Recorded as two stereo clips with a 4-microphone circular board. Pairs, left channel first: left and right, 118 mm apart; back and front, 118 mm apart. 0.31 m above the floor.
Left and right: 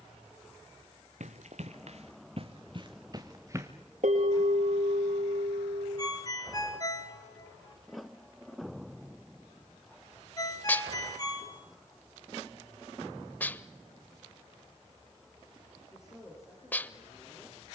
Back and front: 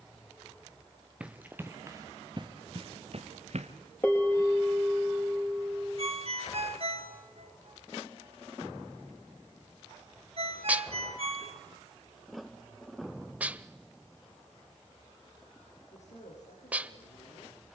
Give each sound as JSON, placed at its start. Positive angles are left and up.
{"t": 1.2, "sound": "running footsteps", "azimuth_deg": -80, "distance_m": 2.0}
{"t": 4.0, "sound": "a bell", "azimuth_deg": -105, "distance_m": 5.5}
{"t": 6.0, "sound": "a ringtone", "azimuth_deg": 30, "distance_m": 1.9}
{"t": 10.7, "sound": "dishes clattering", "azimuth_deg": 50, "distance_m": 0.6}
{"t": 15.9, "sound": "a woman speaking", "azimuth_deg": 160, "distance_m": 9.5}